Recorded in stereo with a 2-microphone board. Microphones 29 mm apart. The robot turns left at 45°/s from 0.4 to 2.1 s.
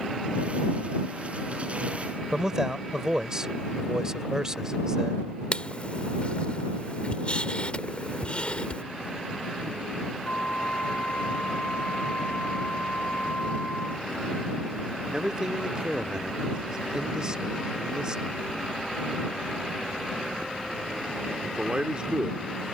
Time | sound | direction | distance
2.3 | a man speaking | 25° right (ahead or behind) | ?
5.5 | writing | 45° left (ahead or behind) | ?
10.2 | a flute | 70° left (ahead or behind) | ?
15.1 | a man speaking | 30° right (ahead or behind) | ?
21.4 | a man speaking | 35° right (ahead or behind) | ?